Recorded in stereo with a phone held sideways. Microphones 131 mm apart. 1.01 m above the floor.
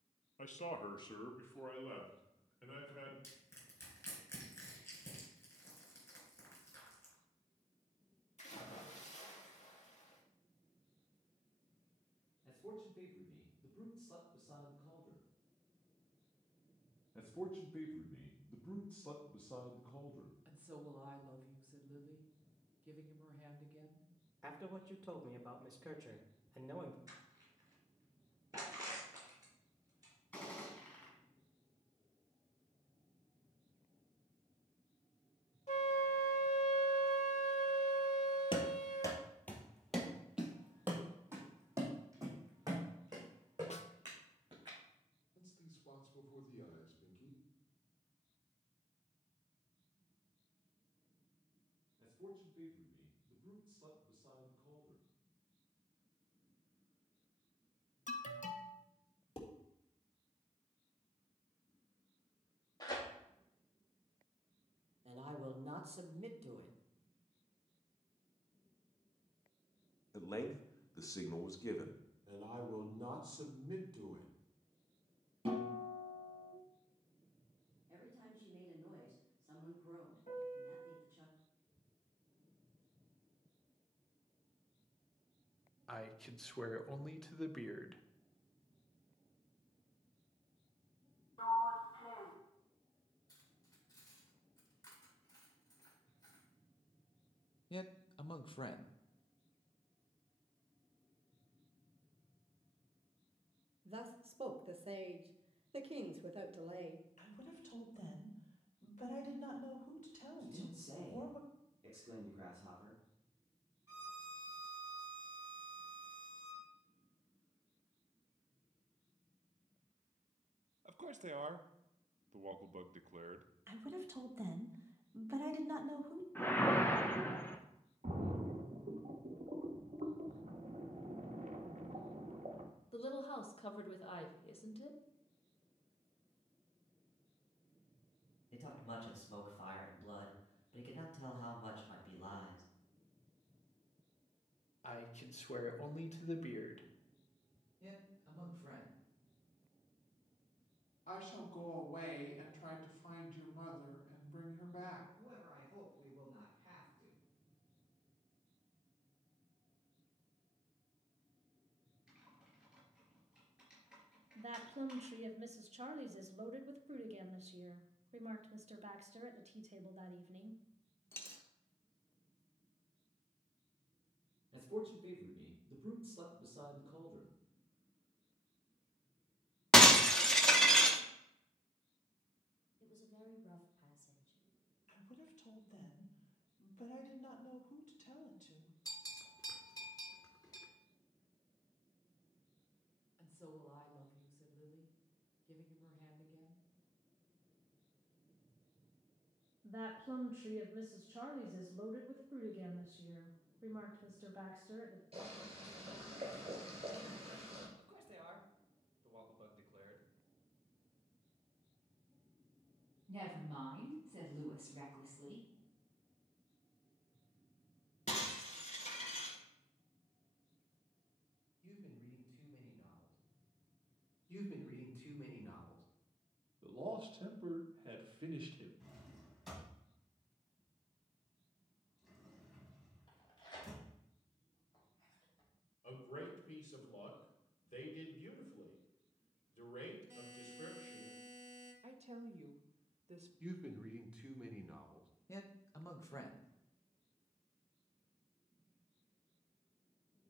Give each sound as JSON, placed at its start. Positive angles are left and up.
{"t": 0.4, "sound": "a man speaking", "side_deg": 75, "distance_m": 0.8}
{"t": 3.2, "sound": "crushing", "side_deg": 20, "distance_m": 3.5}
{"t": 8.4, "sound": "a splash", "side_deg": 65, "distance_m": 1.5}
{"t": 12.4, "sound": "a man speaking", "side_deg": 5, "distance_m": 2.5}
{"t": 17.1, "sound": "a man speaking", "side_deg": 10, "distance_m": 1.0}
{"t": 20.4, "sound": "a woman speaking", "side_deg": -15, "distance_m": 1.9}
{"t": 24.4, "sound": "a man speaking", "side_deg": 0, "distance_m": 1.0}
{"t": 27.1, "sound": "crushing", "side_deg": -30, "distance_m": 3.5}
{"t": 30.3, "sound": "a gunshot", "side_deg": 10, "distance_m": 4.0}
{"t": 35.7, "sound": "a flute", "side_deg": 60, "distance_m": 1.1}
{"t": 38.5, "sound": "running footsteps", "side_deg": 40, "distance_m": 1.6}
{"t": 43.7, "sound": "a snare drum", "side_deg": 60, "distance_m": 0.7}
{"t": 45.4, "sound": "a man speaking", "side_deg": 70, "distance_m": 3.0}
{"t": 52.0, "sound": "a man speaking", "side_deg": -40, "distance_m": 2.5}
{"t": 58.1, "sound": "an alarm", "side_deg": 75, "distance_m": 0.9}
{"t": 59.4, "sound": "dishes clattering", "side_deg": 45, "distance_m": 1.7}
{"t": 62.8, "sound": "tearing paper", "side_deg": 30, "distance_m": 1.7}
{"t": 65.0, "sound": "a man speaking", "side_deg": -55, "distance_m": 1.2}
{"t": 70.1, "sound": "a man speaking", "side_deg": 25, "distance_m": 0.9}
{"t": 72.3, "sound": "a man speaking", "side_deg": -35, "distance_m": 2.5}
{"t": 75.5, "sound": "a guitar", "side_deg": -45, "distance_m": 5.0}
{"t": 77.9, "sound": "a woman speaking", "side_deg": -20, "distance_m": 2.5}
{"t": 80.3, "sound": "a piano", "side_deg": 80, "distance_m": 2.5}
{"t": 85.9, "sound": "a man speaking", "side_deg": 5, "distance_m": 0.7}
{"t": 91.4, "sound": "a sliding door", "side_deg": 40, "distance_m": 1.2}
{"t": 93.3, "sound": "cutlery clinking", "side_deg": 30, "distance_m": 2.5}
{"t": 97.7, "sound": "a man speaking", "side_deg": 40, "distance_m": 0.6}
{"t": 103.8, "sound": "a woman speaking", "side_deg": -50, "distance_m": 1.0}
{"t": 107.2, "sound": "a woman speaking", "side_deg": 85, "distance_m": 3.0}
{"t": 110.4, "sound": "a man speaking", "side_deg": -55, "distance_m": 3.0}
{"t": 113.9, "sound": "a violin", "side_deg": -25, "distance_m": 5.0}
{"t": 120.8, "sound": "a man speaking", "side_deg": -70, "distance_m": 0.6}
{"t": 123.7, "sound": "a woman speaking", "side_deg": -20, "distance_m": 1.1}
{"t": 126.3, "sound": "a whoosh", "side_deg": 15, "distance_m": 0.8}
{"t": 128.0, "sound": "a splash", "side_deg": -70, "distance_m": 1.0}
{"t": 132.9, "sound": "a woman speaking", "side_deg": 45, "distance_m": 1.1}
{"t": 138.5, "sound": "a man speaking", "side_deg": 60, "distance_m": 3.0}
{"t": 144.8, "sound": "a man speaking", "side_deg": 60, "distance_m": 1.1}
{"t": 147.8, "sound": "a man speaking", "side_deg": -25, "distance_m": 4.5}
{"t": 151.1, "sound": "a woman speaking", "side_deg": 80, "distance_m": 2.5}
{"t": 155.2, "sound": "a man speaking", "side_deg": -35, "distance_m": 3.5}
{"t": 162.1, "sound": "typing on a keyboard", "side_deg": -5, "distance_m": 4.5}
{"t": 164.3, "sound": "a woman speaking", "side_deg": -60, "distance_m": 0.9}
{"t": 171.1, "sound": "a dropped coin", "side_deg": 20, "distance_m": 1.0}
{"t": 174.5, "sound": "a man speaking", "side_deg": -45, "distance_m": 4.0}
{"t": 179.7, "sound": "breaking glass", "side_deg": 5, "distance_m": 0.9}
{"t": 182.8, "sound": "a woman speaking", "side_deg": 80, "distance_m": 2.5}
{"t": 184.9, "sound": "a woman speaking", "side_deg": 70, "distance_m": 1.8}
{"t": 188.8, "sound": "a bell", "side_deg": 30, "distance_m": 2.0}
{"t": 193.2, "sound": "a woman speaking", "side_deg": 20, "distance_m": 3.0}
{"t": 199.6, "sound": "a woman speaking", "side_deg": -20, "distance_m": 1.1}
{"t": 205.1, "sound": "boiling", "side_deg": -50, "distance_m": 3.5}
{"t": 207.8, "sound": "a man speaking", "side_deg": -50, "distance_m": 1.7}
{"t": 213.1, "sound": "a woman speaking", "side_deg": -45, "distance_m": 4.5}
{"t": 218.1, "sound": "breaking glass", "side_deg": 65, "distance_m": 1.9}
{"t": 221.6, "sound": "a man speaking", "side_deg": 85, "distance_m": 3.5}
{"t": 224.3, "sound": "a man speaking", "side_deg": 15, "distance_m": 3.0}
{"t": 226.6, "sound": "a man speaking", "side_deg": -40, "distance_m": 1.3}
{"t": 228.8, "sound": "a drawer", "side_deg": 0, "distance_m": 3.5}
{"t": 233.1, "sound": "tearing paper", "side_deg": 35, "distance_m": 2.5}
{"t": 235.8, "sound": "a man speaking", "side_deg": 70, "distance_m": 2.5}
{"t": 240.1, "sound": "a buzzer", "side_deg": -20, "distance_m": 1.5}
{"t": 241.8, "sound": "a woman speaking", "side_deg": -55, "distance_m": 0.8}
{"t": 243.4, "sound": "a man speaking", "side_deg": -10, "distance_m": 0.9}
{"t": 245.3, "sound": "a man speaking", "side_deg": 20, "distance_m": 1.1}